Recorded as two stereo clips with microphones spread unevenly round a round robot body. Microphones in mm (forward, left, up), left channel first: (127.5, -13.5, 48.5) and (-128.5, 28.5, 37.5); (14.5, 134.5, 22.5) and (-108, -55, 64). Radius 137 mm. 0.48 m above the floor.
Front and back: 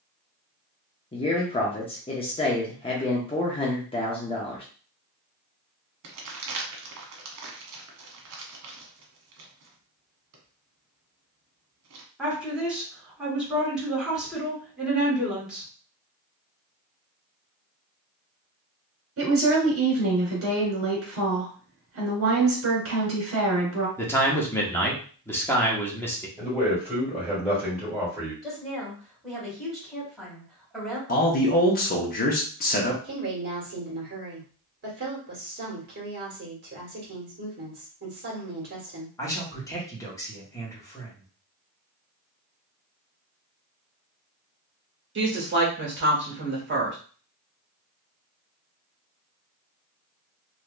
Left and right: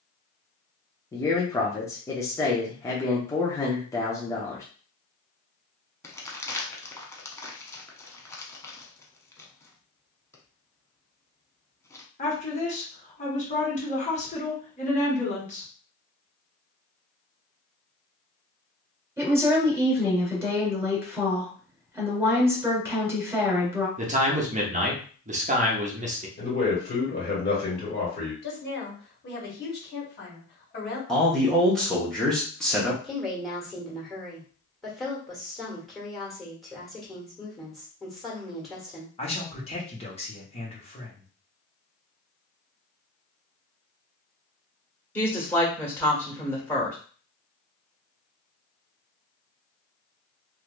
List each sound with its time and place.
1.1 s a man speaking: 35° left, 0.9 m
6.0 s crumpling: 140° left, 0.9 m
12.2 s a woman speaking: 85° left, 1.8 m
19.2 s a woman speaking: 155° left, 2 m
24.0 s a man speaking: 85° right, 0.9 m
26.4 s a man speaking: 90° left, 2 m
28.4 s a woman speaking: 80° left, 2 m
31.1 s a man speaking: 10° right, 0.9 m
33.0 s a woman speaking: 140° left, 1.9 m
39.2 s a man speaking: 65° left, 1.4 m
45.1 s a woman speaking: 130° left, 1.7 m